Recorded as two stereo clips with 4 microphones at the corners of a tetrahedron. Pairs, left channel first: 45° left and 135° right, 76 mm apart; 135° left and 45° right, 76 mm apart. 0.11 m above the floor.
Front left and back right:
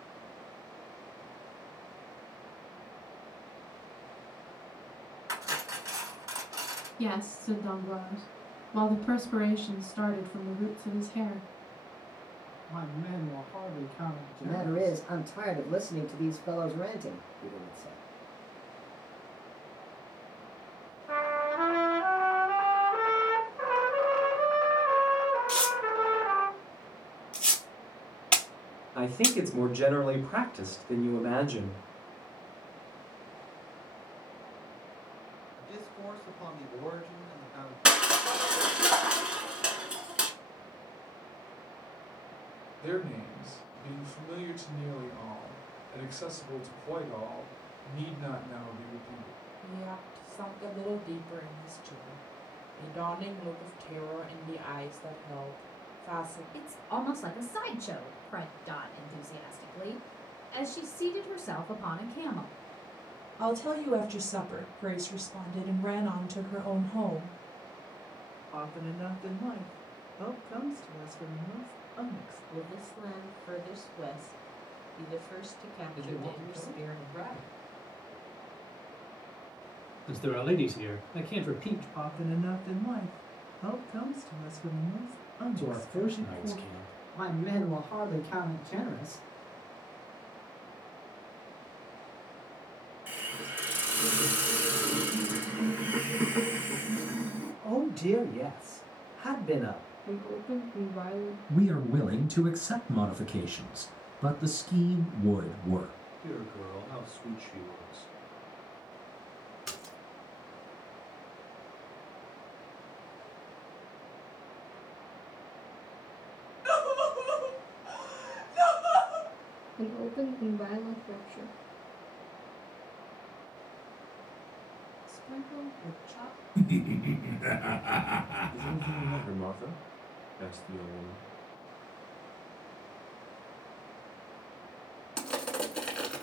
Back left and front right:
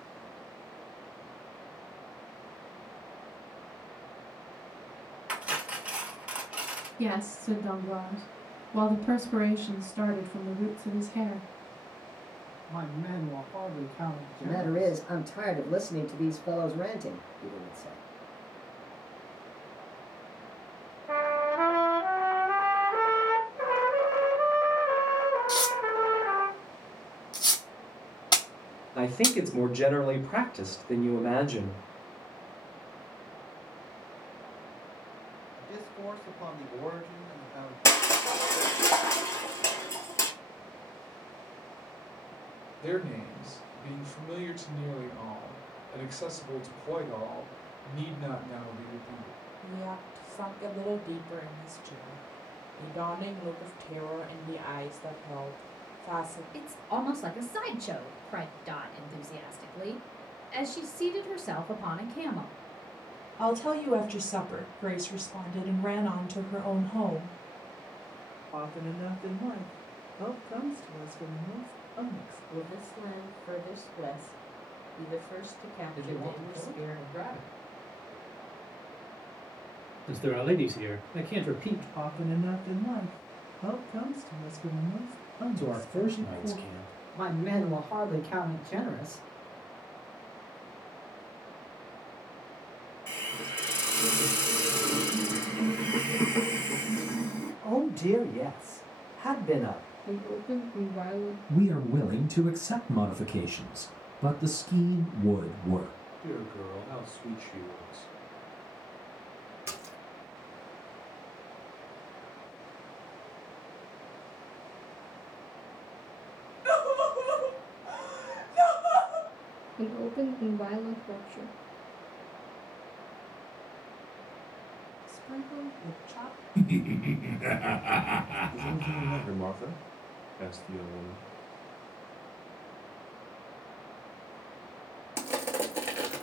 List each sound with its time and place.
5.3 s cutlery clinking: 110° right, 0.9 m
7.0 s a woman speaking: 10° right, 1.5 m
12.7 s a man speaking: 95° left, 1.4 m
14.4 s a man speaking: 70° left, 1.2 m
21.1 s a trumpet: 70° right, 1.5 m
25.5 s tearing paper: 120° left, 0.8 m
28.9 s a man speaking: 160° right, 1.2 m
35.6 s a man speaking: 30° right, 1.4 m
37.9 s crushing: 150° left, 0.7 m
42.8 s a man speaking: 165° right, 1.5 m
49.6 s a woman speaking: 70° right, 1.2 m
56.5 s a woman speaking: 55° left, 1.3 m
63.4 s a woman speaking: 160° right, 1.9 m
68.5 s a woman speaking: 75° right, 1.1 m
72.5 s a woman speaking: 125° left, 1.4 m
76.0 s a man speaking: 85° right, 1.6 m
80.1 s a man speaking: 10° right, 1.1 m
82.0 s a woman speaking: 55° right, 1.7 m
85.6 s a man speaking: 5° right, 1.6 m
87.1 s a man speaking: 55° left, 1.9 m
93.1 s a hiss: 175° left, 1.0 m
97.6 s a man speaking: 120° left, 1.9 m
100.1 s a woman speaking: 75° left, 1.1 m
101.5 s a man speaking: 70° right, 1.7 m
106.2 s a man speaking: 175° left, 1.4 m
109.7 s a splash: 45° right, 1.4 m
116.7 s a scream: 130° left, 1.2 m
119.8 s a woman speaking: 135° right, 1.7 m
125.1 s a woman speaking: 90° left, 2.0 m
126.5 s laughter: 65° left, 1.3 m
128.5 s a man speaking: 30° left, 1.2 m
135.2 s crushing: 25° right, 0.8 m